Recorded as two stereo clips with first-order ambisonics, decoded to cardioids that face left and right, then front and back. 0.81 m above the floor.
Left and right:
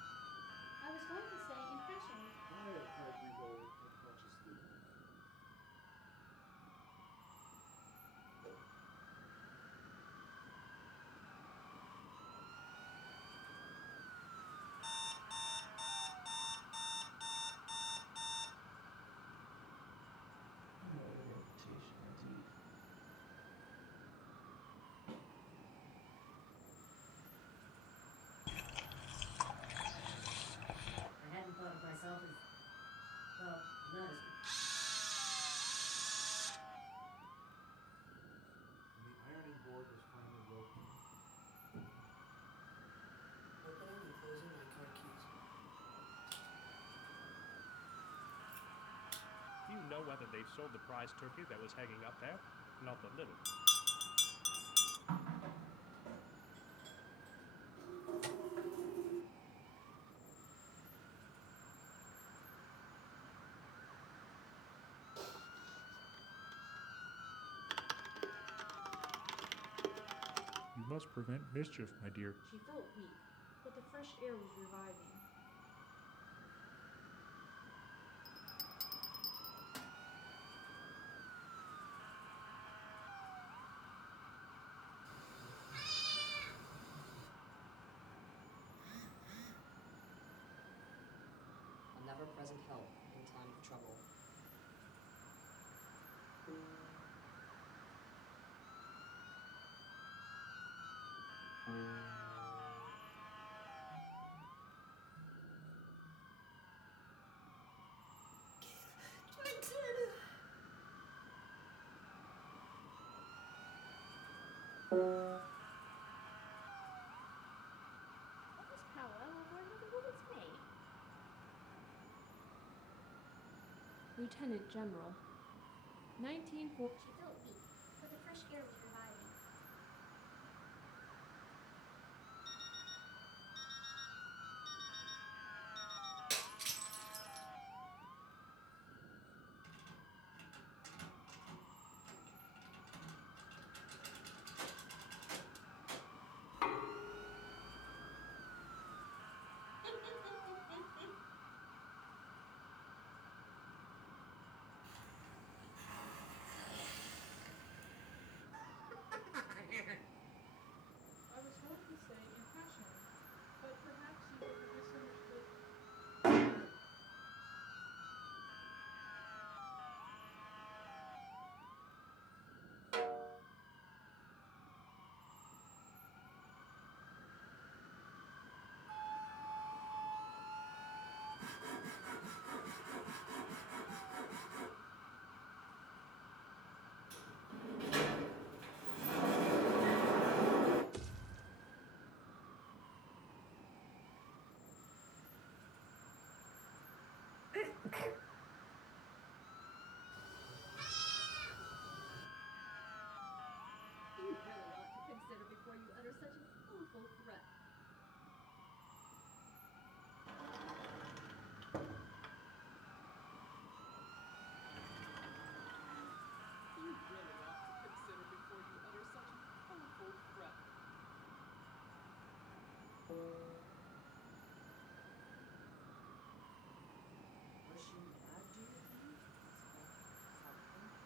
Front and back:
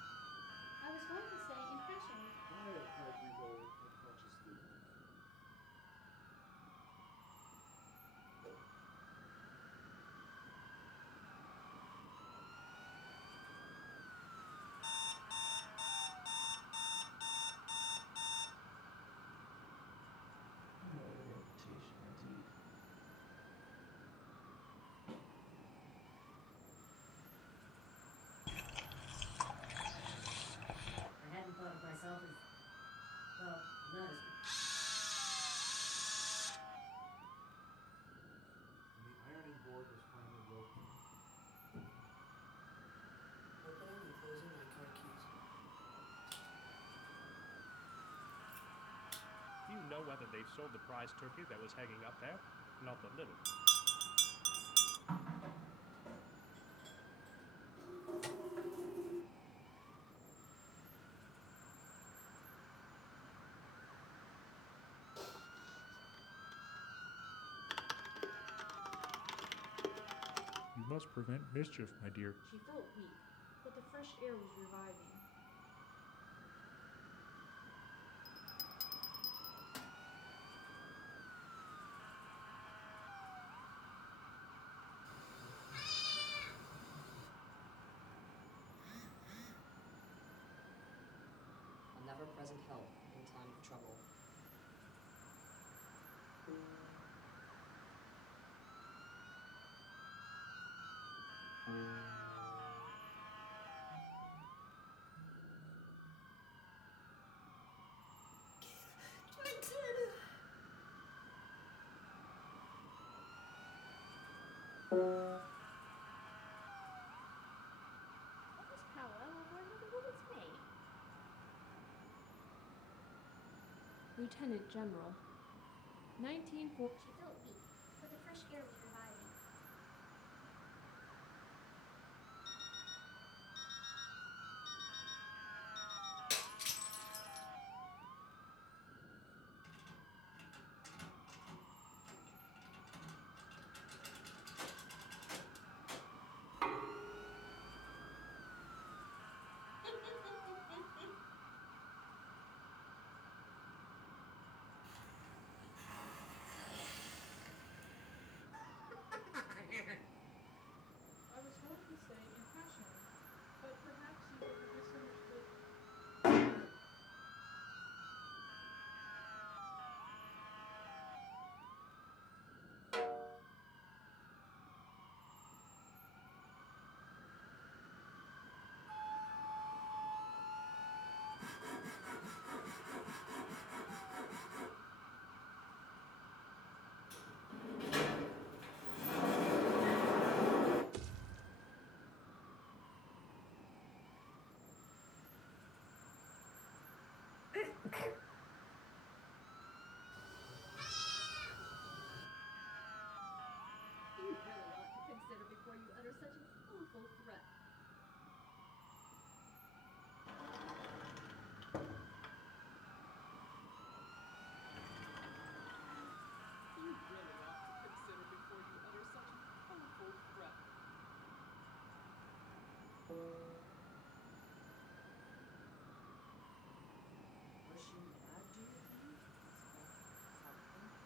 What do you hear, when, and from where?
0.8 s a woman speaking: 5° left, 1.9 m; by 2.4 s 20° left, 3.5 m
2.5 s a man speaking: 75° right, 6.5 m
8.4 s a whoosh: 120° right, 2 m
14.8 s an alarm clock: 5° left, 3 m
20.8 s a woman speaking: 95° right, 5 m
25.1 s a snare drum: 100° right, 5 m
28.5 s chewing: 55° left, 1.0 m
31.2 s a woman speaking: 100° right, 4 m
34.4 s a camera shutter: 70° right, 0.6 m
39.0 s a man speaking: 115° right, 3 m
40.7 s a thud: 70° right, 5 m
43.6 s keys jangling: 95° right, 3 m
49.7 s a man speaking: 80° left, 0.5 m
53.5 s a bell: 170° left, 0.5 m
55.1 s a running tap: 100° right, 1.0 m
58.2 s tapping: 90° right, 7 m
65.2 s typing on a keyboard: 75° right, 0.6 m
70.8 s a man speaking: 15° right, 0.6 m
72.4 s a woman speaking: 15° left, 2 m
78.2 s a bell: 5° left, 1.0 m
85.0 s a cat meowing: 40° right, 3.5 m
88.7 s a phone buzzing: 105° right, 4.5 m
91.9 s a man speaking: 105° right, 2.5 m
96.5 s a piano: straight ahead, 2 m
101.7 s a piano: 15° left, 3 m
103.9 s a phone buzzing: 45° right, 3 m
108.6 s a sneeze: 40° right, 2.5 m
114.9 s a piano: 55° right, 1.3 m
118.6 s a woman speaking: 60° left, 1.0 m
124.2 s a woman speaking: 5° right, 0.9 m
127.0 s a woman speaking: 85° right, 7 m
132.4 s an alarm clock: 15° right, 2 m
136.3 s breaking glass: 30° right, 2.5 m
139.6 s a rattle: 90° right, 3 m
144.6 s a gunshot: 80° right, 7 m
146.5 s knocking: 115° left, 1.0 m
149.8 s laughter: 70° right, 4 m
154.8 s a hiss: 110° right, 4.5 m
158.5 s laughter: 75° right, 1.4 m
161.3 s a woman speaking: 75° right, 7 m
164.4 s a bell: 15° right, 3.5 m
166.2 s hammering: 35° right, 1.5 m
172.9 s a snare drum: 95° right, 2.5 m
178.9 s a flute: 100° right, 5 m
181.4 s sawing: 95° right, 7.5 m
187.1 s a sliding door: 65° right, 6 m
190.9 s a pop: 155° right, 1.0 m
197.5 s a sneeze: 60° right, 0.5 m
200.1 s a cat meowing: 90° right, 7.5 m
204.2 s a woman speaking: 70° right, 8 m
210.3 s a sliding door: 45° right, 1.3 m
216.8 s a woman speaking: 10° left, 1.7 m
223.1 s a piano: 115° left, 1.0 m
227.7 s a woman speaking: 55° right, 5.5 m